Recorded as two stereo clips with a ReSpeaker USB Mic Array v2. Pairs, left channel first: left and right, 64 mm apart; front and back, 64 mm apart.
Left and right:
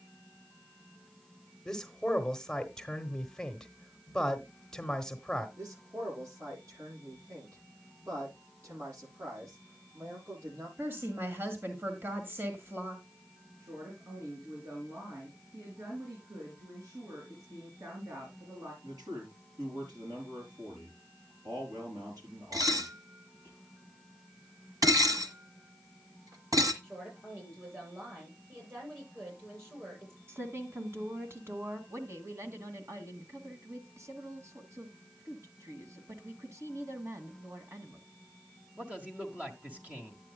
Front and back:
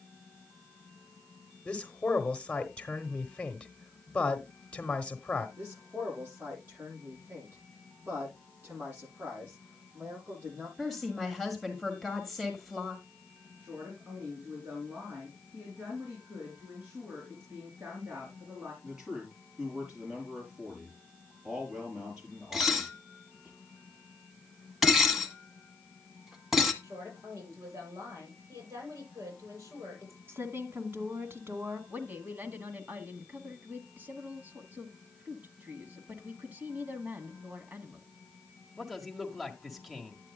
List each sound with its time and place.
1.6 s a man speaking: 25° left, 1.1 m
5.6 s a man speaking: 125° right, 9.5 m
10.8 s a woman speaking: 90° right, 1.7 m
13.6 s a woman speaking: 120° right, 4.5 m
18.8 s a man speaking: 105° right, 7 m
22.5 s dishes clattering: 95° right, 1.6 m
26.8 s a woman speaking: 140° right, 8.5 m
30.3 s a woman speaking: 130° right, 2 m
31.9 s a woman speaking: 120° right, 1.8 m
38.8 s a man speaking: 100° right, 1.5 m